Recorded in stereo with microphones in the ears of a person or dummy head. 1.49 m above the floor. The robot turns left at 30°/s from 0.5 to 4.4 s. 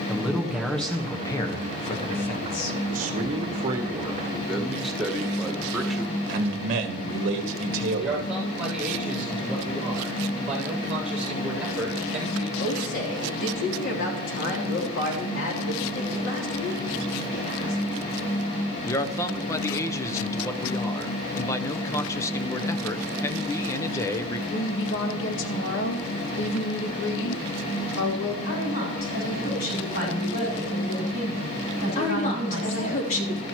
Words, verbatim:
the little garrison prepared for the defense. The swinging framework will then be steadied by the friction, and men relate a tale. We are thumped by the ages into what we are, and by no conscious inward effort can we both say, did you hear about the time your party had with state last week? We are thumbed by the ages into what we are, and by no conscious inward effort can we in a day re- Will you be gone again tomorrow? Leaving you to grieve? Or will I not? I hope she would find me better than you. I not, as I hope she would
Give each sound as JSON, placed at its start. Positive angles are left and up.
{"t": 0.1, "sound": "a man speaking", "azimuth_deg": -170, "distance_m": 1.4}
{"t": 2.9, "sound": "a man speaking", "azimuth_deg": -130, "distance_m": 1.5}
{"t": 6.3, "sound": "a man speaking", "side_deg": -45, "distance_m": 1.4}
{"t": 8.0, "sound": "a man speaking", "side_deg": -5, "distance_m": 6.5}
{"t": 12.6, "sound": "a woman speaking", "side_deg": 60, "distance_m": 3.5}
{"t": 18.9, "sound": "a man speaking", "side_deg": 20, "distance_m": 0.8}
{"t": 24.5, "sound": "a woman speaking", "side_deg": 75, "distance_m": 2.0}
{"t": 28.4, "sound": "a woman speaking", "side_deg": 75, "distance_m": 7.5}
{"t": 31.9, "sound": "a woman speaking", "side_deg": 45, "distance_m": 3.5}